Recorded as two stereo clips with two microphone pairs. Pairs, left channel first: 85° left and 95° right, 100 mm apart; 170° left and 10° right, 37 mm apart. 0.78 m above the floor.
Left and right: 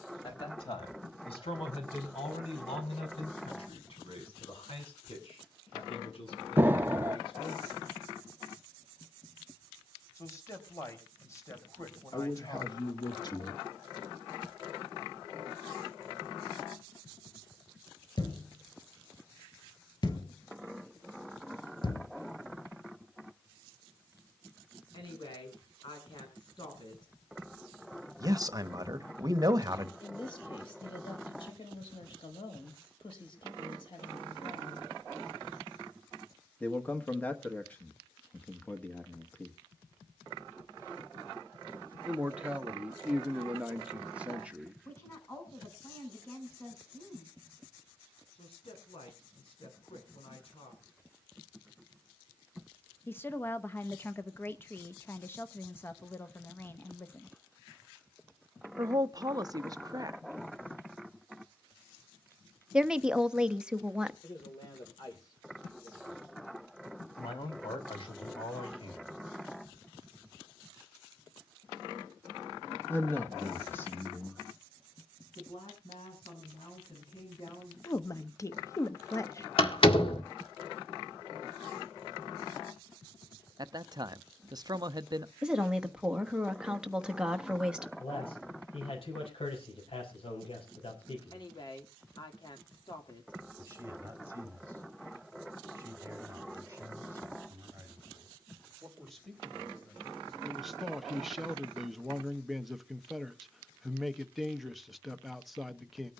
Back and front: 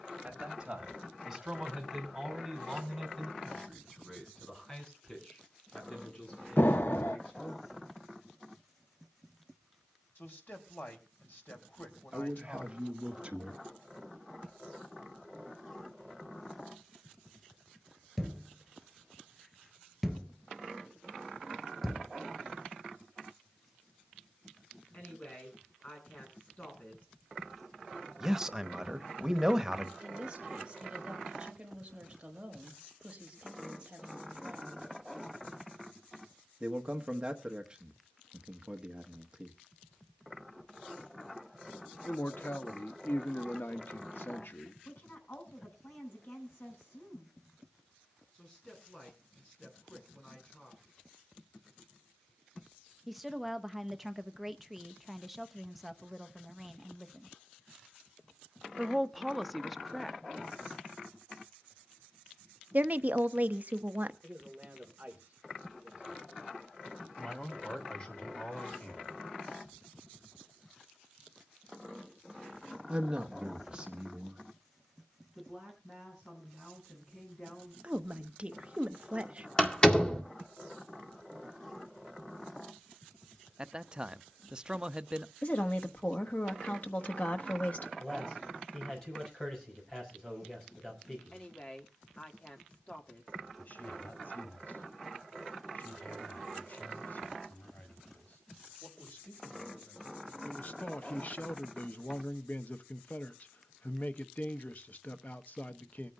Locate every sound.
0.2 s a man speaking: 50° left, 4 m; by 7.6 s 115° left, 10 m
6.6 s an explosion: 165° right, 0.6 m
10.2 s a man speaking: 145° left, 4 m
12.1 s a man speaking: 50° left, 1.7 m
18.2 s a thud: 90° left, 1.1 m
24.9 s a woman speaking: 125° left, 8 m
28.2 s a man speaking: 75° right, 1.0 m
30.0 s a woman speaking: 55° left, 4.5 m
36.6 s a man speaking: 25° left, 1.1 m
42.1 s a man speaking: 170° right, 1.1 m
44.9 s a woman speaking: 145° left, 7.5 m
48.3 s a man speaking: 105° left, 7 m
53.1 s a woman speaking: 65° left, 0.8 m
58.8 s a woman speaking: 95° right, 0.6 m
62.7 s a woman speaking: 20° right, 0.6 m
64.2 s a man speaking: 55° left, 2 m
67.2 s a man speaking: 110° left, 3 m
72.9 s a man speaking: 35° left, 1.1 m
75.3 s a woman speaking: 115° left, 8.5 m
77.8 s a woman speaking: 35° left, 0.7 m
79.6 s a door slam: 105° left, 1.8 m
83.6 s a man speaking: 70° right, 0.5 m
85.4 s a woman speaking: 175° right, 1.1 m
88.0 s a man speaking: 100° left, 5.5 m
91.3 s a woman speaking: 120° left, 2 m
93.6 s a man speaking: 160° right, 5 m
98.8 s a man speaking: 170° left, 3.5 m
100.4 s a man speaking: 175° left, 0.8 m